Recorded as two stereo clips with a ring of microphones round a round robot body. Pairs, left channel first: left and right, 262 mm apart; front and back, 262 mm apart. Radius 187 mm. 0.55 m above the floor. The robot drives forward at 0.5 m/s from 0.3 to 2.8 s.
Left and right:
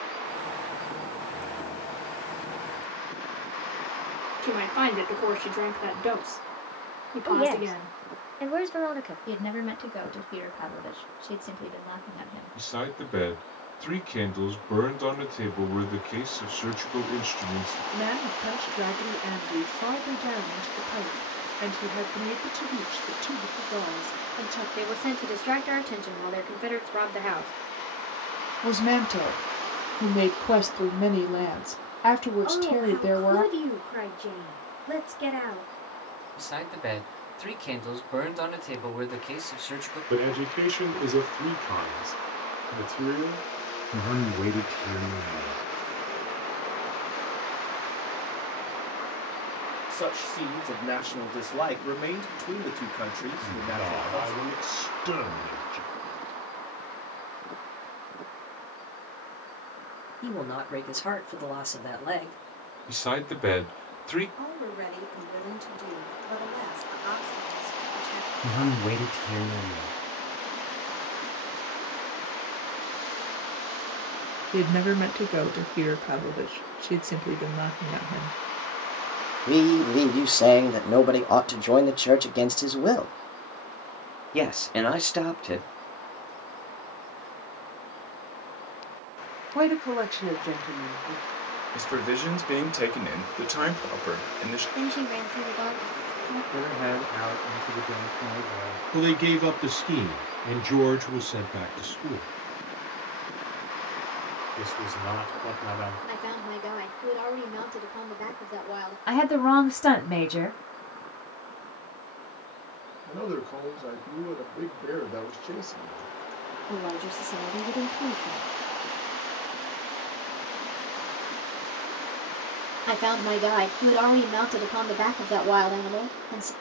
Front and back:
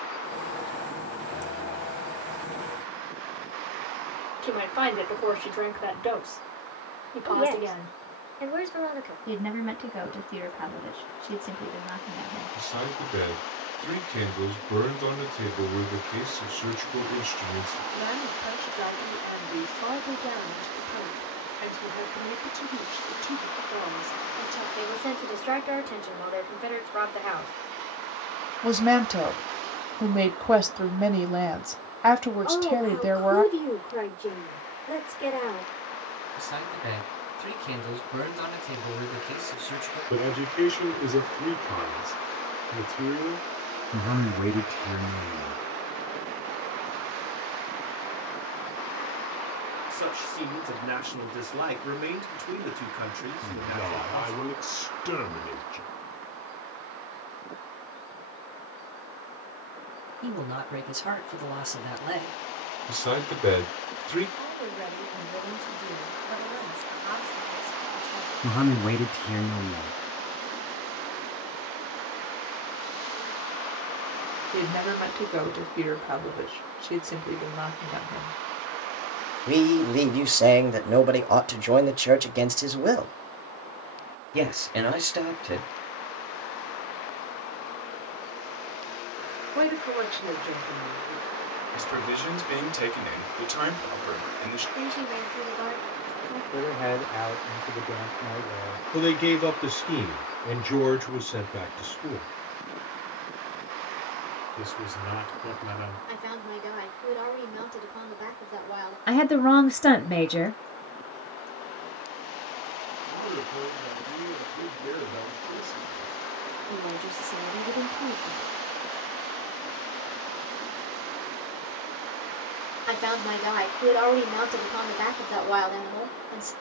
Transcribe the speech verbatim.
He might find it before she drank that dose. He paused oh, yes. again. And where's Veronica? He had never meant to go to Fyodor Pavlovich. She had simply been laughing at him. Beside the bed, three candles burned on the table were the case of surgical instruments. Man punched Raggedy Andy farther down into the pipe, and he had been able to reach the two little dolls until they were sent to distract our attention while their confederates robbed the house. Was Manto, who made quest through many lands, afterwards oh, tarried how there were... Oh, you, cried Jane. Let's get out. Beside the bed, three candles burned on a table were the case of surgical... But education is of three kinds. Material, the one you waited to hear me name. Such seeds of national dislike remained between the two countries. The natural God, I will exterminate you. He will not break his heart for the loss of that leg. Beside the bed, three... All were ready and willing to do, but alas, obstacles which had... Muhammad waited to hear no more. He had never meant to go to Fyodor Pavlovich. She had simply been laughing at him. We leave you saying that nobody ought to join the church against his will. Yes, and I stopped it. Quite a collection of gentlemen. His provisions being taken in, the time proper, and the... Sh- then she ran through the garden. Put her head out into the damp night air. So they gave up the scheme, and George was sent back to school. This was not what Madame... I found my guide, who had already mounted upon the back of that wild... I had the wrong stunt, Major. Another pose on you and a big bear that was chasing you. A larger society would improve them. I found my guide, who had already mounted upon the back of that wild animal, and...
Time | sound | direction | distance
4.4 | a woman speaking | 140° right | 1.6 m
7.3 | a woman speaking | 175° right | 0.7 m
9.3 | a woman speaking | 115° left | 1.0 m
12.6 | a man speaking | 175° left | 1.7 m
17.9 | a woman speaking | 130° right | 1.1 m
24.8 | a woman speaking | 145° right | 1.4 m
28.6 | a woman speaking | 110° left | 0.7 m
32.4 | a woman speaking | 80° right | 1.5 m
36.4 | a man speaking | straight behind | 2.5 m
40.1 | a man speaking | 100° right | 1.0 m
43.9 | a man speaking | 130° left | 1.2 m
49.9 | a man speaking | 165° left | 1.7 m
53.4 | a man speaking | 50° right | 0.6 m
60.2 | a man speaking | 165° left | 1.4 m
62.9 | a man speaking | 175° left | 2 m
64.4 | a woman speaking | 130° right | 1.7 m
68.4 | a man speaking | 75° left | 0.9 m
74.5 | a woman speaking | 115° right | 0.7 m
79.5 | a man speaking | 155° left | 0.7 m
84.3 | a man speaking | 175° left | 1.0 m
89.5 | a woman speaking | 165° right | 1.4 m
91.7 | a man speaking | 170° right | 1.6 m
94.8 | a woman speaking | 135° right | 0.7 m
96.5 | a man speaking | 70° right | 1.0 m
98.9 | a man speaking | 80° right | 1.1 m
104.6 | a man speaking | 165° left | 1.6 m
106.1 | a woman speaking | 130° right | 1.7 m
109.1 | a woman speaking | 40° left | 0.7 m
113.1 | a man speaking | straight behind | 1.6 m
116.7 | a woman speaking | 160° left | 1.8 m
122.9 | a woman speaking | 150° right | 1.5 m